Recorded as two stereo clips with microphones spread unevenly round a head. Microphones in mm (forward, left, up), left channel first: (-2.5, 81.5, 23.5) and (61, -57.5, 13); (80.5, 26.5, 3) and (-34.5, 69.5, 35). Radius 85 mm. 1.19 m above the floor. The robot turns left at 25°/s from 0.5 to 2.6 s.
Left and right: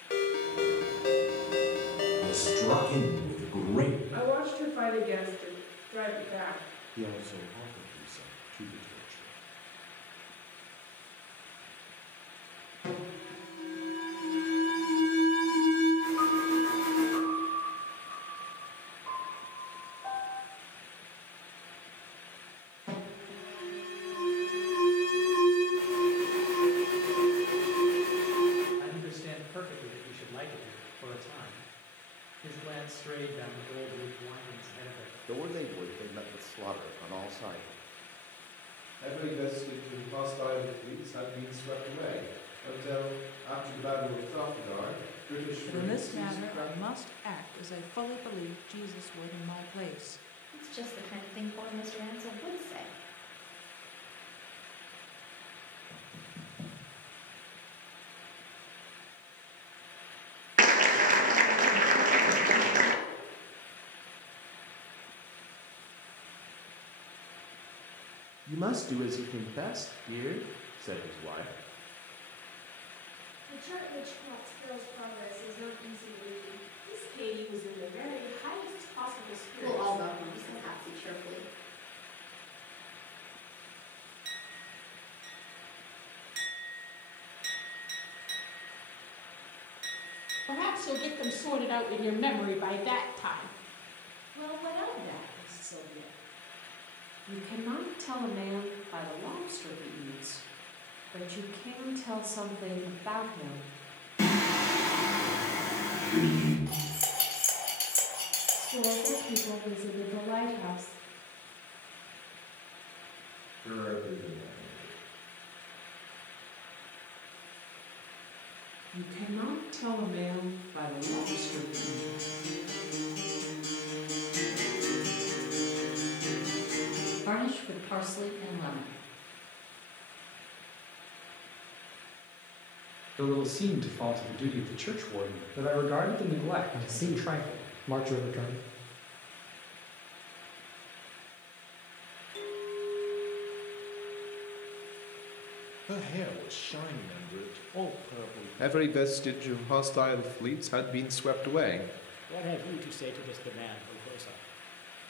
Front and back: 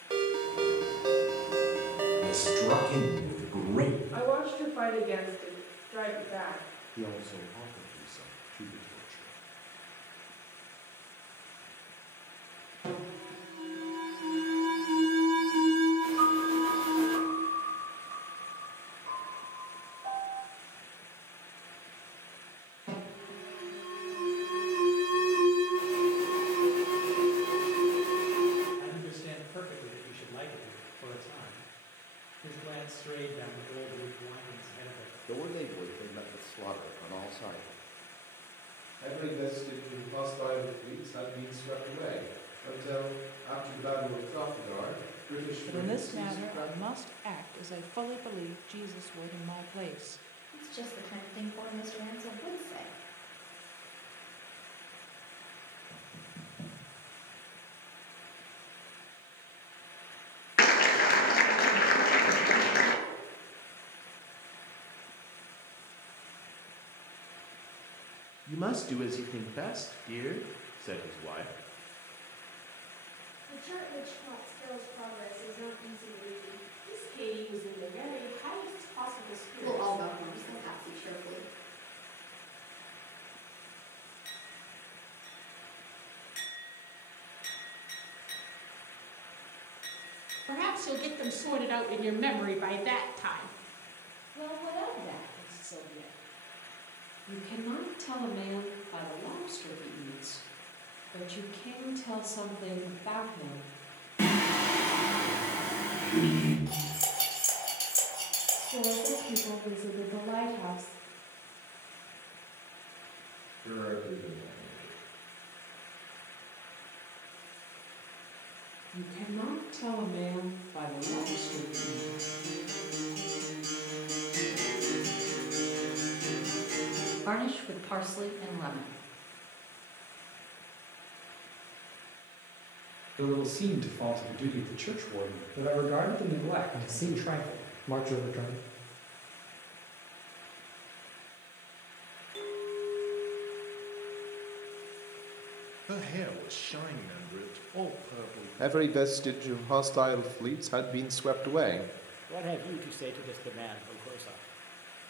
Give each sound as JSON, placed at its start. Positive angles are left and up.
{"t": 0.1, "sound": "a ringtone", "azimuth_deg": 135, "distance_m": 0.7}
{"t": 2.2, "sound": "a man speaking", "azimuth_deg": 175, "distance_m": 1.3}
{"t": 4.1, "sound": "a woman speaking", "azimuth_deg": -105, "distance_m": 1.9}
{"t": 7.0, "sound": "a man speaking", "azimuth_deg": -105, "distance_m": 0.8}
{"t": 12.8, "sound": "an alarm", "azimuth_deg": 115, "distance_m": 1.9}
{"t": 16.2, "sound": "a piano", "azimuth_deg": -160, "distance_m": 1.9}
{"t": 22.9, "sound": "an alarm", "azimuth_deg": -135, "distance_m": 2.5}
{"t": 28.8, "sound": "a man speaking", "azimuth_deg": 25, "distance_m": 1.1}
{"t": 35.3, "sound": "a man speaking", "azimuth_deg": -5, "distance_m": 0.8}
{"t": 39.0, "sound": "a man speaking", "azimuth_deg": -170, "distance_m": 3.0}
{"t": 45.7, "sound": "a woman speaking", "azimuth_deg": 125, "distance_m": 0.5}
{"t": 50.5, "sound": "a woman speaking", "azimuth_deg": 30, "distance_m": 1.7}
{"t": 55.9, "sound": "knocking", "azimuth_deg": 15, "distance_m": 1.3}
{"t": 60.6, "sound": "a clap", "azimuth_deg": -30, "distance_m": 0.6}
{"t": 68.5, "sound": "a man speaking", "azimuth_deg": -65, "distance_m": 0.6}
{"t": 73.5, "sound": "a woman speaking", "azimuth_deg": -100, "distance_m": 2.5}
{"t": 76.9, "sound": "a woman speaking", "azimuth_deg": 130, "distance_m": 3.5}
{"t": 79.6, "sound": "a woman speaking", "azimuth_deg": -155, "distance_m": 2.5}
{"t": 84.2, "sound": "a clink", "azimuth_deg": -60, "distance_m": 1.5}
{"t": 90.5, "sound": "a woman speaking", "azimuth_deg": 180, "distance_m": 1.0}
{"t": 94.3, "sound": "a woman speaking", "azimuth_deg": -85, "distance_m": 1.3}
{"t": 97.3, "sound": "a woman speaking", "azimuth_deg": 10, "distance_m": 1.5}
{"t": 104.2, "sound": "singing", "azimuth_deg": 40, "distance_m": 1.4}
{"t": 106.7, "sound": "cutlery clinking", "azimuth_deg": 40, "distance_m": 2.5}
{"t": 108.5, "sound": "a woman speaking", "azimuth_deg": 100, "distance_m": 1.4}
{"t": 113.6, "sound": "a man speaking", "azimuth_deg": -155, "distance_m": 1.3}
{"t": 118.9, "sound": "a woman speaking", "azimuth_deg": -80, "distance_m": 1.4}
{"t": 121.0, "sound": "a guitar", "azimuth_deg": 175, "distance_m": 2.0}
{"t": 127.2, "sound": "a woman speaking", "azimuth_deg": 75, "distance_m": 1.1}
{"t": 133.2, "sound": "a man speaking", "azimuth_deg": -155, "distance_m": 1.1}
{"t": 136.7, "sound": "a man speaking", "azimuth_deg": 30, "distance_m": 0.9}
{"t": 142.3, "sound": "a clink", "azimuth_deg": 80, "distance_m": 1.9}
{"t": 145.9, "sound": "a man speaking", "azimuth_deg": 170, "distance_m": 0.5}
{"t": 148.6, "sound": "a man speaking", "azimuth_deg": 95, "distance_m": 0.5}
{"t": 152.3, "sound": "a man speaking", "azimuth_deg": 80, "distance_m": 0.6}